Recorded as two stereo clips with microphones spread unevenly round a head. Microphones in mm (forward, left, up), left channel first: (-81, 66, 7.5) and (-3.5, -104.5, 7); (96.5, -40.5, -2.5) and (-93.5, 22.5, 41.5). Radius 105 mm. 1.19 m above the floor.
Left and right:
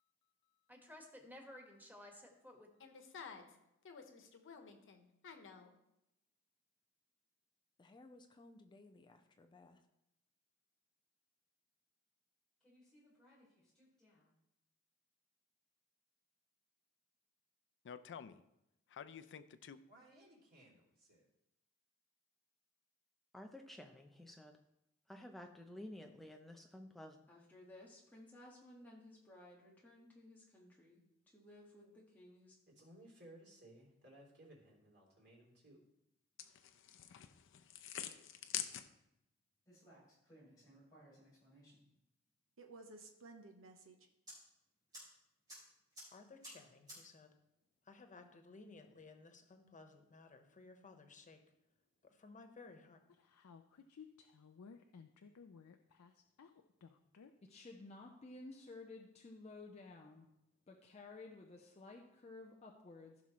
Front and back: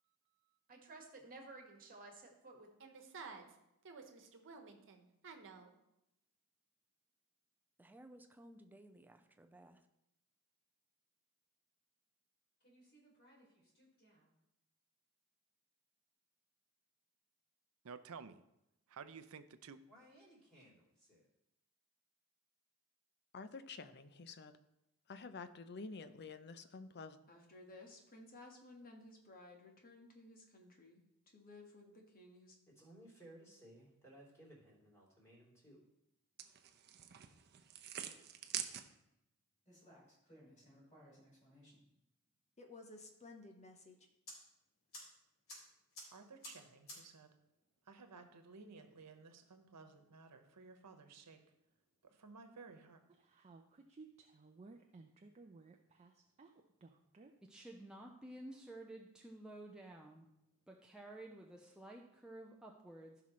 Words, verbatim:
I trust that never again shall I set foot with... And besides, there was Mister Wilmington, I know. The hair was combed daily after a bath. Can you see the bride if you stoop down? Now tell me, how do you think the two... Why, any candle, he said. Arthur Channing, he said, I have acted leniently in this unpleasant... After this, Prince Asmund and his bride returned to his country to live with the kings. It's only fair to say that I've given him an ultimatum, too. This lacks clearness and requires an explanation. It was a splendid message. Arthur Channing, he said, I have acted leniently in this unpleasant matter for your father's sake, but from my very heart. But how could you tell where it entered or where it passed out, Doctor? It should not be inserted too low down, but carried with a slight curve upwards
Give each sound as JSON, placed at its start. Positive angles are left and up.
{"t": 0.7, "sound": "a woman speaking", "azimuth_deg": -145, "distance_m": 1.7}
{"t": 2.8, "sound": "a woman speaking", "azimuth_deg": 130, "distance_m": 1.3}
{"t": 7.8, "sound": "a woman speaking", "azimuth_deg": 65, "distance_m": 0.6}
{"t": 12.6, "sound": "a woman speaking", "azimuth_deg": 25, "distance_m": 4.5}
{"t": 17.9, "sound": "a man speaking", "azimuth_deg": 140, "distance_m": 0.6}
{"t": 19.9, "sound": "a man speaking", "azimuth_deg": -105, "distance_m": 3.5}
{"t": 23.3, "sound": "a woman speaking", "azimuth_deg": 25, "distance_m": 0.5}
{"t": 27.3, "sound": "a woman speaking", "azimuth_deg": 30, "distance_m": 1.6}
{"t": 32.7, "sound": "a man speaking", "azimuth_deg": -95, "distance_m": 3.5}
{"t": 36.4, "sound": "tearing paper", "azimuth_deg": 125, "distance_m": 0.6}
{"t": 39.6, "sound": "a man speaking", "azimuth_deg": 40, "distance_m": 6.0}
{"t": 42.6, "sound": "a woman speaking", "azimuth_deg": -75, "distance_m": 1.0}
{"t": 44.3, "sound": "ticking", "azimuth_deg": 10, "distance_m": 3.5}
{"t": 46.1, "sound": "a woman speaking", "azimuth_deg": 165, "distance_m": 1.2}
{"t": 53.1, "sound": "a woman speaking", "azimuth_deg": 105, "distance_m": 0.5}
{"t": 57.4, "sound": "a woman speaking", "azimuth_deg": 65, "distance_m": 0.6}